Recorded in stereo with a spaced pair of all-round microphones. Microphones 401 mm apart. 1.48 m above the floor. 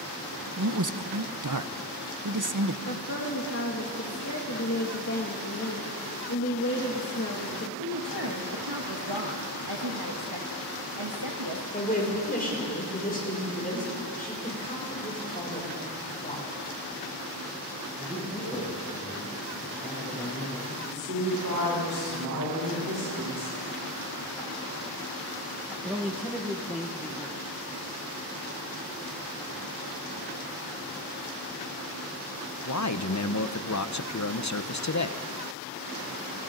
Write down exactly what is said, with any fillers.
When it was quite dark, we descended. My father and I was scared to be able to bend at the moment, and we waited to snow. In return, the top was gone, as he had expected, and Septimus... By way of admission into this new religion, she could come with the father and father. See the drivers smiling at the distance. It only timidly claimed to be good. Why do metamorphic rocks appear on the surface today?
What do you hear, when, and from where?
0.6 s a man speaking: 50° right (ahead or behind), 0.8 m
2.9 s a woman speaking: 40° left (ahead or behind), 2.5 m
7.8 s a woman speaking: 65° right (ahead or behind), 1.6 m
11.7 s a woman speaking: 20° left (ahead or behind), 7 m
17.9 s a man speaking: centre (ahead or behind), 8 m
20.7 s a woman speaking: 45° right (ahead or behind), 10 m
25.8 s a man speaking: 5° right (ahead or behind), 1.7 m
32.7 s a man speaking: 45° left (ahead or behind), 0.9 m